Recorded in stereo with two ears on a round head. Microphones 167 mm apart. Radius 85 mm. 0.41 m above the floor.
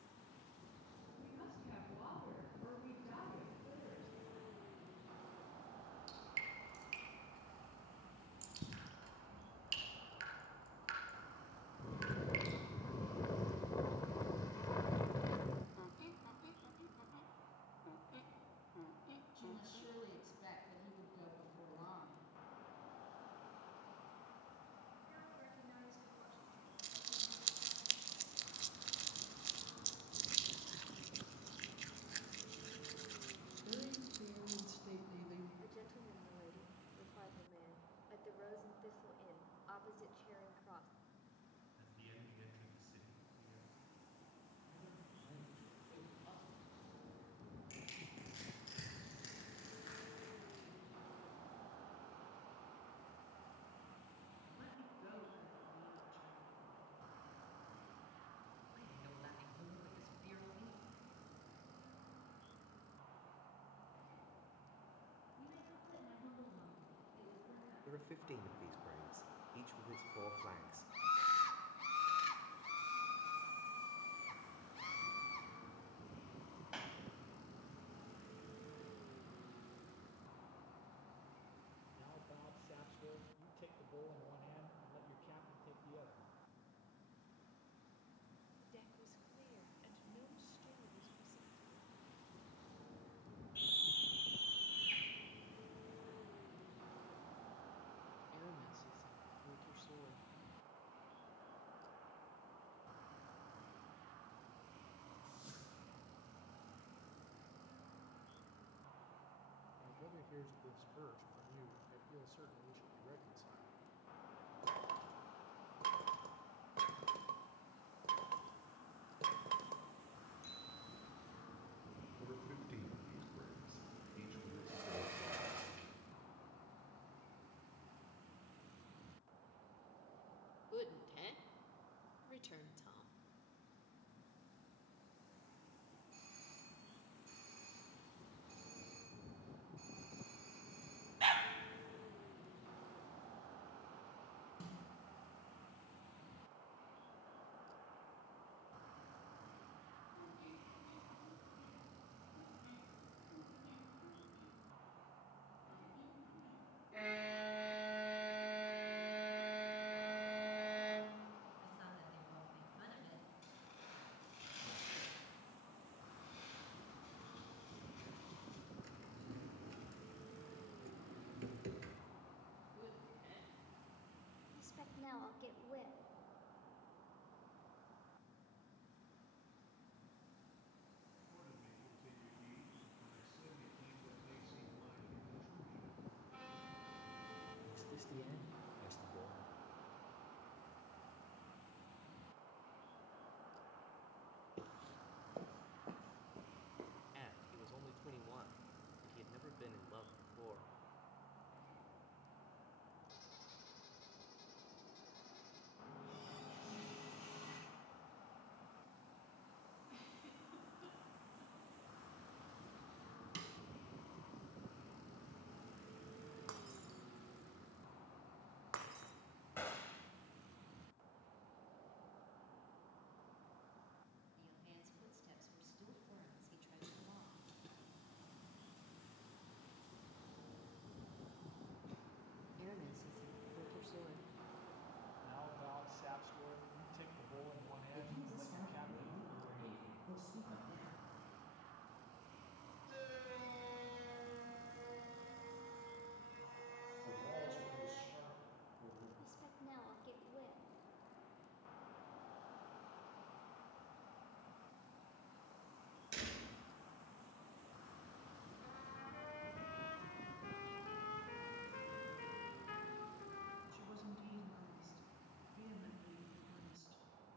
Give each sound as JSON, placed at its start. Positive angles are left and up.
{"t": 1.2, "sound": "a woman speaking", "side_deg": 20, "distance_m": 7.5}
{"t": 5.8, "sound": "dripping", "side_deg": -85, "distance_m": 2.5}
{"t": 11.8, "sound": "snoring", "side_deg": 20, "distance_m": 0.6}
{"t": 15.8, "sound": "a squeak", "side_deg": 20, "distance_m": 0.7}
{"t": 19.4, "sound": "a woman speaking", "side_deg": 25, "distance_m": 3.0}
{"t": 25.1, "sound": "a woman speaking", "side_deg": -60, "distance_m": 4.0}
{"t": 26.8, "sound": "crumpling", "side_deg": -65, "distance_m": 0.6}
{"t": 33.6, "sound": "a woman speaking", "side_deg": -55, "distance_m": 1.8}
{"t": 35.6, "sound": "a woman speaking", "side_deg": 5, "distance_m": 1.2}
{"t": 41.8, "sound": "a man speaking", "side_deg": -75, "distance_m": 4.0}
{"t": 44.7, "sound": "a man speaking", "side_deg": 5, "distance_m": 9.5}
{"t": 47.7, "sound": "crushing", "side_deg": 30, "distance_m": 5.5}
{"t": 54.6, "sound": "a woman speaking", "side_deg": 75, "distance_m": 5.0}
{"t": 58.8, "sound": "a man speaking", "side_deg": -60, "distance_m": 2.5}
{"t": 65.4, "sound": "a woman speaking", "side_deg": 50, "distance_m": 8.0}
{"t": 67.9, "sound": "a man speaking", "side_deg": -15, "distance_m": 1.1}
{"t": 69.9, "sound": "a scream", "side_deg": 30, "distance_m": 1.4}
{"t": 76.7, "sound": "a clap", "side_deg": -5, "distance_m": 2.5}
{"t": 82.0, "sound": "a man speaking", "side_deg": 30, "distance_m": 1.1}
{"t": 88.6, "sound": "a woman speaking", "side_deg": 40, "distance_m": 1.2}
{"t": 93.5, "sound": "a scream", "side_deg": 15, "distance_m": 2.5}
{"t": 98.3, "sound": "a woman speaking", "side_deg": 20, "distance_m": 0.8}
{"t": 105.2, "sound": "a whoosh", "side_deg": -10, "distance_m": 5.0}
{"t": 109.8, "sound": "a man speaking", "side_deg": -20, "distance_m": 1.0}
{"t": 114.6, "sound": "knocking", "side_deg": -50, "distance_m": 1.0}
{"t": 120.4, "sound": "a bicycle bell", "side_deg": 15, "distance_m": 4.0}
{"t": 122.2, "sound": "a man speaking", "side_deg": -10, "distance_m": 1.8}
{"t": 124.7, "sound": "a sliding door", "side_deg": -15, "distance_m": 1.9}
{"t": 130.7, "sound": "a woman speaking", "side_deg": 35, "distance_m": 1.0}
{"t": 136.1, "sound": "a doorbell", "side_deg": -35, "distance_m": 2.5}
{"t": 141.2, "sound": "a dog barking", "side_deg": -30, "distance_m": 1.3}
{"t": 144.6, "sound": "a snare drum", "side_deg": 30, "distance_m": 5.0}
{"t": 150.1, "sound": "a squeak", "side_deg": 75, "distance_m": 8.0}
{"t": 156.9, "sound": "a violin", "side_deg": -5, "distance_m": 1.4}
{"t": 161.6, "sound": "a woman speaking", "side_deg": 75, "distance_m": 6.0}
{"t": 163.4, "sound": "tearing paper", "side_deg": 40, "distance_m": 4.5}
{"t": 168.8, "sound": "a drawer", "side_deg": -75, "distance_m": 1.9}
{"t": 172.8, "sound": "a woman speaking", "side_deg": -15, "distance_m": 7.0}
{"t": 174.6, "sound": "a woman speaking", "side_deg": 15, "distance_m": 1.1}
{"t": 181.3, "sound": "a man speaking", "side_deg": 0, "distance_m": 3.5}
{"t": 186.3, "sound": "a violin", "side_deg": -5, "distance_m": 0.8}
{"t": 187.7, "sound": "a man speaking", "side_deg": 15, "distance_m": 1.2}
{"t": 194.6, "sound": "footsteps", "side_deg": -30, "distance_m": 0.5}
{"t": 197.1, "sound": "a man speaking", "side_deg": 0, "distance_m": 0.9}
{"t": 203.1, "sound": "a squeak", "side_deg": 50, "distance_m": 3.0}
{"t": 205.8, "sound": "a running tap", "side_deg": 40, "distance_m": 9.0}
{"t": 209.9, "sound": "a giggle", "side_deg": 5, "distance_m": 4.5}
{"t": 213.3, "sound": "a snare drum", "side_deg": -65, "distance_m": 1.1}
{"t": 216.5, "sound": "breaking glass", "side_deg": -80, "distance_m": 2.0}
{"t": 219.6, "sound": "a gunshot", "side_deg": 10, "distance_m": 1.3}
{"t": 224.4, "sound": "a woman speaking", "side_deg": -35, "distance_m": 3.5}
{"t": 226.8, "sound": "a running tap", "side_deg": -5, "distance_m": 6.5}
{"t": 232.6, "sound": "a woman speaking", "side_deg": -20, "distance_m": 0.9}
{"t": 235.2, "sound": "a man speaking", "side_deg": -20, "distance_m": 2.5}
{"t": 237.9, "sound": "a woman speaking", "side_deg": -20, "distance_m": 8.5}
{"t": 242.9, "sound": "a shout", "side_deg": -60, "distance_m": 2.5}
{"t": 247.0, "sound": "a man speaking", "side_deg": -35, "distance_m": 8.5}
{"t": 249.2, "sound": "a woman speaking", "side_deg": 25, "distance_m": 1.1}
{"t": 256.1, "sound": "a door slam", "side_deg": -60, "distance_m": 4.0}
{"t": 258.6, "sound": "a trumpet", "side_deg": 50, "distance_m": 2.0}
{"t": 263.7, "sound": "a woman speaking", "side_deg": -65, "distance_m": 4.5}